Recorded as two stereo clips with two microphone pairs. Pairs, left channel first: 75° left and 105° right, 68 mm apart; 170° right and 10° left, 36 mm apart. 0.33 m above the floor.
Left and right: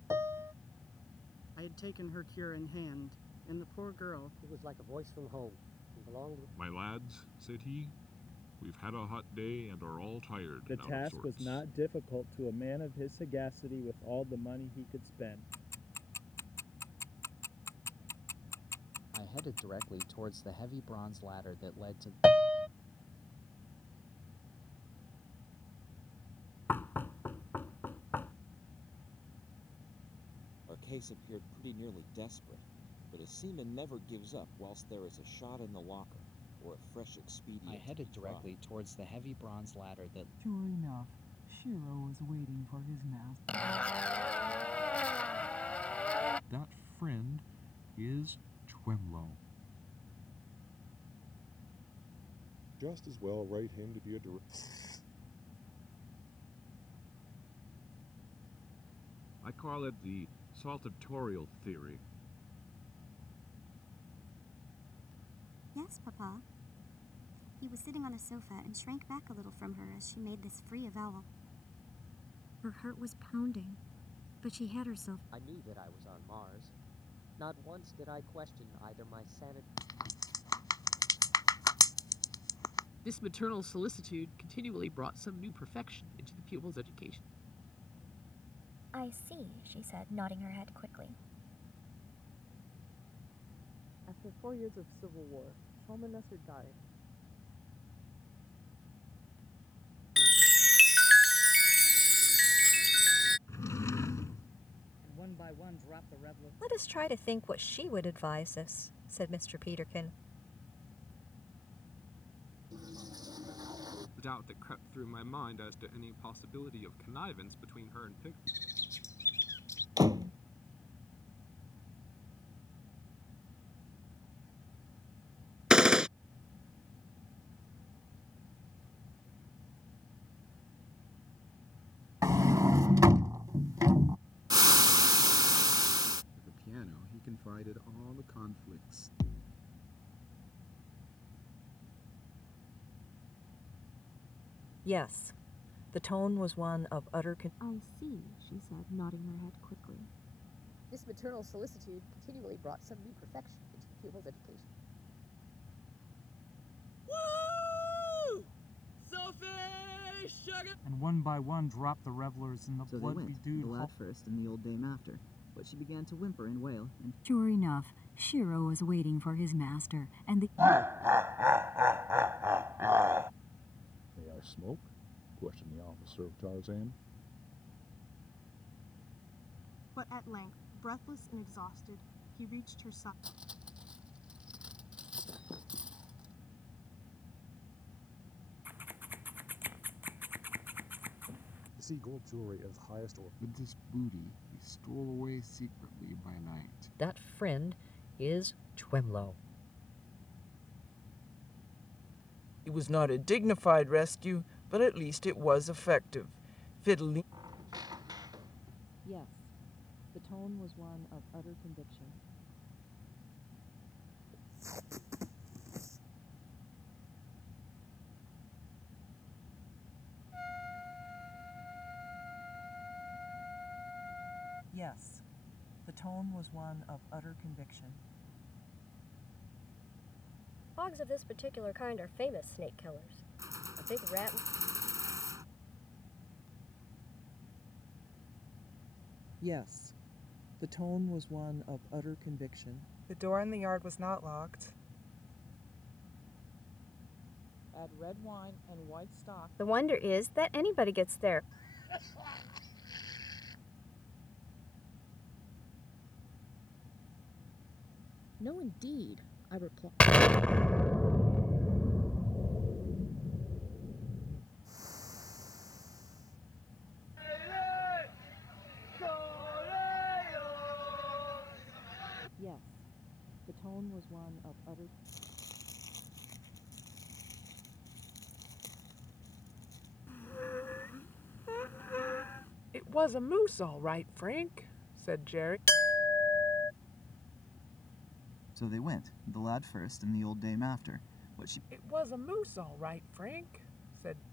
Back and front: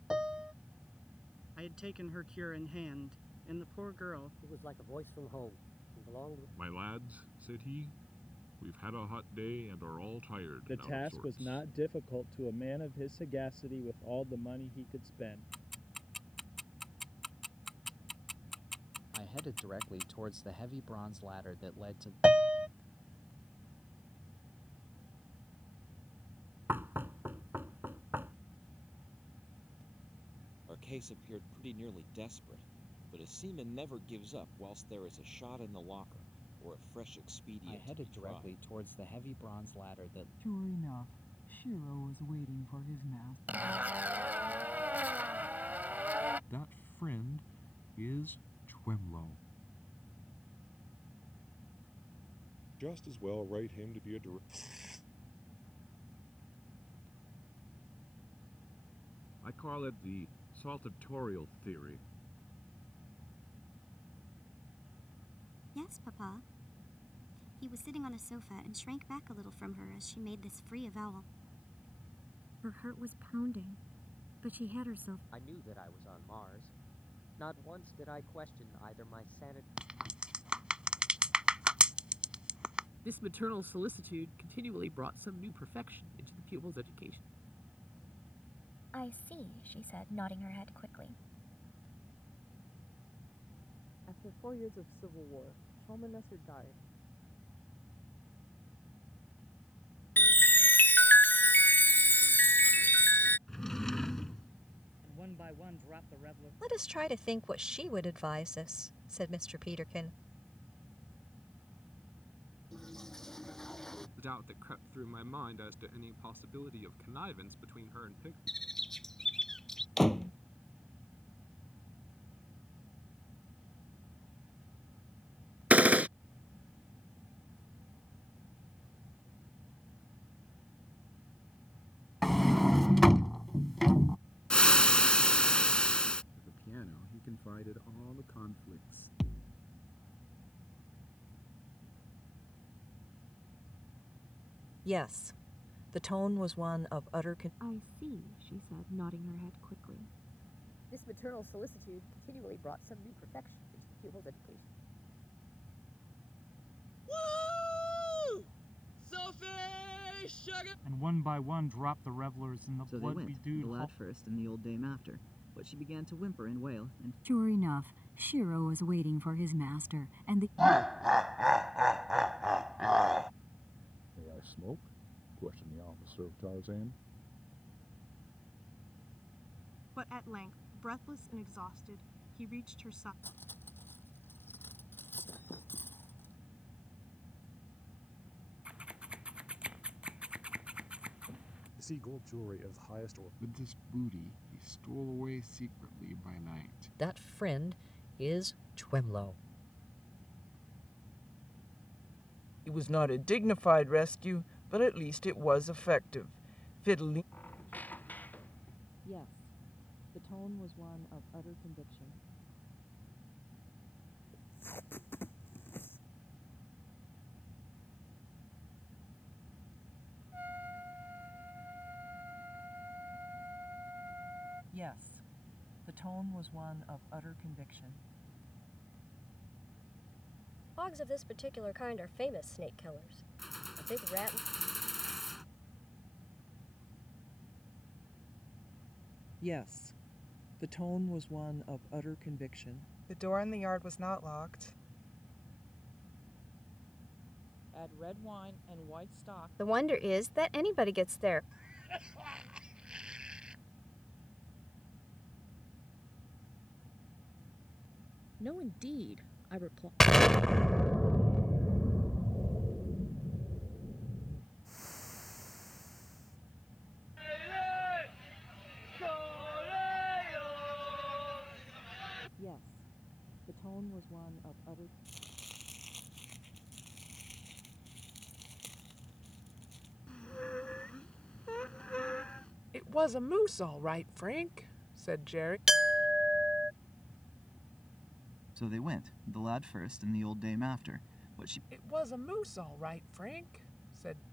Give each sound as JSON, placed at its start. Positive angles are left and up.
{"t": 0.1, "sound": "a piano", "azimuth_deg": -55}
{"t": 1.6, "sound": "a man speaking", "azimuth_deg": 85}
{"t": 4.4, "sound": "a man speaking", "azimuth_deg": -150}
{"t": 6.6, "sound": "a man speaking", "azimuth_deg": -30}
{"t": 10.7, "sound": "a man speaking", "azimuth_deg": 130}
{"t": 15.5, "sound": "ticking", "azimuth_deg": 110}
{"t": 19.1, "sound": "a man speaking", "azimuth_deg": 90}
{"t": 22.2, "sound": "a piano", "azimuth_deg": -35}
{"t": 26.7, "sound": "knocking", "azimuth_deg": 15}
{"t": 30.7, "sound": "a man speaking", "azimuth_deg": 90}
{"t": 37.7, "sound": "a man speaking", "azimuth_deg": 165}
{"t": 40.4, "sound": "a woman speaking", "azimuth_deg": -150}
{"t": 43.5, "sound": "a zipper", "azimuth_deg": 5}
{"t": 46.5, "sound": "a man speaking", "azimuth_deg": -160}
{"t": 52.8, "sound": "a man speaking", "azimuth_deg": -90}
{"t": 54.5, "sound": "tearing paper", "azimuth_deg": 95}
{"t": 59.4, "sound": "a man speaking", "azimuth_deg": 150}
{"t": 65.8, "sound": "a woman speaking", "azimuth_deg": -70}
{"t": 72.6, "sound": "a woman speaking", "azimuth_deg": -20}
{"t": 75.3, "sound": "a man speaking", "azimuth_deg": -115}
{"t": 79.8, "sound": "a crack", "azimuth_deg": 75}
{"t": 83.0, "sound": "a woman speaking", "azimuth_deg": -5}
{"t": 88.9, "sound": "a woman speaking", "azimuth_deg": -155}
{"t": 94.1, "sound": "a woman speaking", "azimuth_deg": -165}
{"t": 100.2, "sound": "a chime", "azimuth_deg": 170}
{"t": 103.5, "sound": "a drawer", "azimuth_deg": 115}
{"t": 105.0, "sound": "a man speaking", "azimuth_deg": 40}
{"t": 106.6, "sound": "a woman speaking", "azimuth_deg": 60}
{"t": 112.7, "sound": "a toilet flushing", "azimuth_deg": -90}
{"t": 114.2, "sound": "a man speaking", "azimuth_deg": 15}
{"t": 118.5, "sound": "a bird", "azimuth_deg": 120}
{"t": 120.0, "sound": "a door slam", "azimuth_deg": -80}
{"t": 125.7, "sound": "a gunshot", "azimuth_deg": -30}
{"t": 132.2, "sound": "a sliding door", "azimuth_deg": -75}
{"t": 134.5, "sound": "frying", "azimuth_deg": -100}
{"t": 136.4, "sound": "a man speaking", "azimuth_deg": 175}
{"t": 139.2, "sound": "a thud", "azimuth_deg": 100}
{"t": 144.8, "sound": "a woman speaking", "azimuth_deg": 60}
{"t": 147.6, "sound": "a woman speaking", "azimuth_deg": 60}
{"t": 150.9, "sound": "a woman speaking", "azimuth_deg": -140}
{"t": 157.1, "sound": "a shout", "azimuth_deg": 130}
{"t": 160.8, "sound": "a man speaking", "azimuth_deg": 60}
{"t": 162.9, "sound": "a man speaking", "azimuth_deg": 80}
{"t": 167.2, "sound": "a woman speaking", "azimuth_deg": 15}
{"t": 170.6, "sound": "laughter", "azimuth_deg": -60}
{"t": 174.2, "sound": "a man speaking", "azimuth_deg": -30}
{"t": 180.0, "sound": "a woman speaking", "azimuth_deg": 80}
{"t": 183.2, "sound": "cutlery clinking", "azimuth_deg": 180}
{"t": 188.7, "sound": "scissors", "azimuth_deg": -45}
{"t": 191.8, "sound": "a man speaking", "azimuth_deg": -80}
{"t": 193.4, "sound": "a man speaking", "azimuth_deg": 80}
{"t": 197.0, "sound": "a man speaking", "azimuth_deg": 90}
{"t": 202.7, "sound": "a woman speaking", "azimuth_deg": 170}
{"t": 207.3, "sound": "a squeak", "azimuth_deg": -125}
{"t": 209.1, "sound": "a woman speaking", "azimuth_deg": 150}
{"t": 214.3, "sound": "tape being pulled", "azimuth_deg": -150}
{"t": 220.3, "sound": "a trumpet", "azimuth_deg": -20}
{"t": 224.7, "sound": "a woman speaking", "azimuth_deg": 35}
{"t": 230.8, "sound": "a woman speaking", "azimuth_deg": 125}
{"t": 233.4, "sound": "keys jangling", "azimuth_deg": -70}
{"t": 239.4, "sound": "a woman speaking", "azimuth_deg": -95}
{"t": 243.1, "sound": "a woman speaking", "azimuth_deg": -125}
{"t": 247.7, "sound": "a woman speaking", "azimuth_deg": 110}
{"t": 249.6, "sound": "a woman speaking", "azimuth_deg": 80}
{"t": 251.5, "sound": "a cough", "azimuth_deg": 80}
{"t": 258.4, "sound": "a woman speaking", "azimuth_deg": 85}
{"t": 260.0, "sound": "an explosion", "azimuth_deg": 125}
{"t": 264.6, "sound": "frying", "azimuth_deg": -80}
{"t": 267.2, "sound": "singing", "azimuth_deg": 110}
{"t": 272.4, "sound": "a woman speaking", "azimuth_deg": -170}
{"t": 275.1, "sound": "chopping", "azimuth_deg": 105}
{"t": 280.1, "sound": "a squeak", "azimuth_deg": 130}
{"t": 282.7, "sound": "a woman speaking", "azimuth_deg": 85}
{"t": 285.7, "sound": "a clink", "azimuth_deg": 80}
{"t": 288.6, "sound": "a man speaking", "azimuth_deg": 75}
{"t": 291.7, "sound": "a woman speaking", "azimuth_deg": -70}